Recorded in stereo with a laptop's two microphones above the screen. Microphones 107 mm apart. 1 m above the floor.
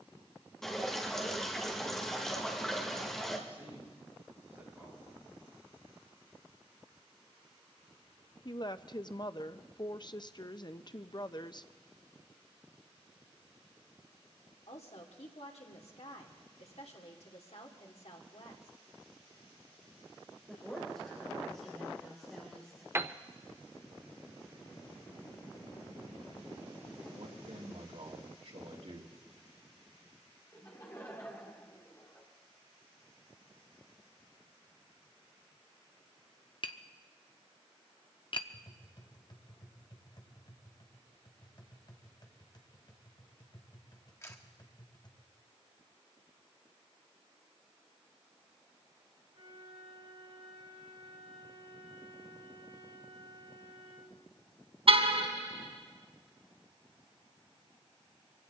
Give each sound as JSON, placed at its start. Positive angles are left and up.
{"t": 0.6, "sound": "dripping", "side_deg": 5, "distance_m": 1.5}
{"t": 3.5, "sound": "a man speaking", "side_deg": -15, "distance_m": 9.0}
{"t": 8.4, "sound": "a woman speaking", "side_deg": 45, "distance_m": 0.6}
{"t": 14.7, "sound": "a woman speaking", "side_deg": 80, "distance_m": 2.0}
{"t": 20.5, "sound": "a woman speaking", "side_deg": 5, "distance_m": 3.0}
{"t": 22.9, "sound": "a piano", "side_deg": -25, "distance_m": 0.7}
{"t": 27.2, "sound": "a man speaking", "side_deg": -75, "distance_m": 2.5}
{"t": 30.5, "sound": "laughter", "side_deg": 25, "distance_m": 2.0}
{"t": 36.6, "sound": "tapping", "side_deg": 50, "distance_m": 0.7}
{"t": 38.5, "sound": "tapping", "side_deg": 40, "distance_m": 1.1}
{"t": 44.2, "sound": "a camera shutter", "side_deg": 30, "distance_m": 1.4}
{"t": 49.3, "sound": "a flute", "side_deg": -60, "distance_m": 1.4}
{"t": 54.9, "sound": "a car horn", "side_deg": -65, "distance_m": 3.0}